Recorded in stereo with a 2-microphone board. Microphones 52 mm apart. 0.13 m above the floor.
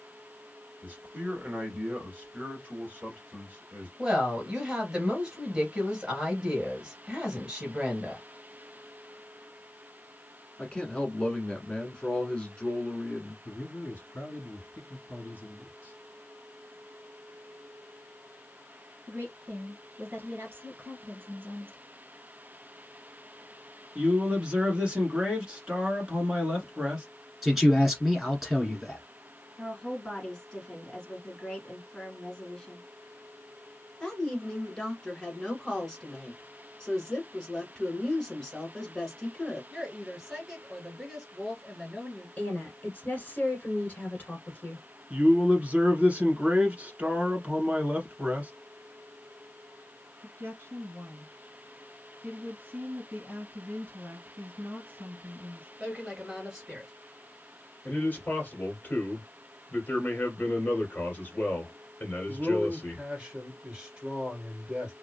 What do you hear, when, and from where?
0.8 s a man speaking: 30° right (ahead or behind), 1.9 m
4.0 s a woman speaking: 20° right (ahead or behind), 2 m
10.6 s a man speaking: 20° left (ahead or behind), 1.1 m
13.4 s a man speaking: 35° left (ahead or behind), 2 m
19.1 s a woman speaking: 45° right (ahead or behind), 1.6 m
23.9 s a man speaking: 20° right (ahead or behind), 1.5 m
27.4 s a man speaking: 5° right (ahead or behind), 1.3 m
29.6 s a woman speaking: 15° left (ahead or behind), 1.3 m
34.0 s a woman speaking: 10° left (ahead or behind), 1.6 m
39.7 s a woman speaking: 10° right (ahead or behind), 2 m
42.4 s a woman speaking: 30° left (ahead or behind), 1.6 m
45.1 s a man speaking: 30° right (ahead or behind), 1.3 m
50.2 s a woman speaking: 45° right (ahead or behind), 2 m
55.8 s a man speaking: 15° right (ahead or behind), 2.0 m
57.9 s a man speaking: 35° left (ahead or behind), 1.4 m
62.3 s a man speaking: 25° right (ahead or behind), 1.9 m